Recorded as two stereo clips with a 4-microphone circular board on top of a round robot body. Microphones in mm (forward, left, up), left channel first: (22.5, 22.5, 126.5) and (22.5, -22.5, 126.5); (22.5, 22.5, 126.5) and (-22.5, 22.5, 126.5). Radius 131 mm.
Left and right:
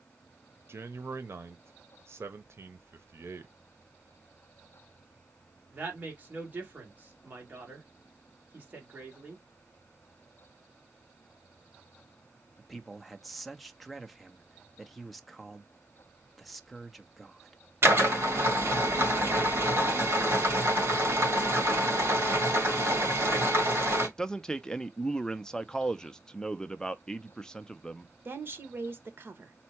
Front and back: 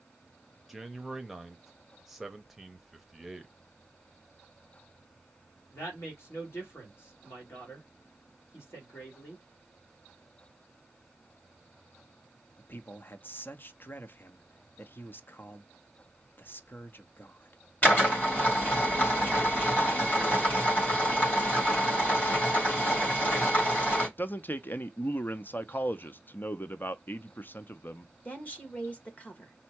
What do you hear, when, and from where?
0.7 s a man speaking: 95° right, 0.7 m
5.7 s a woman speaking: 35° right, 2.0 m
12.6 s a man speaking: straight ahead, 0.9 m
17.8 s a drill: 55° right, 2.5 m
24.2 s a man speaking: 20° left, 0.6 m
28.2 s a woman speaking: 55° right, 1.4 m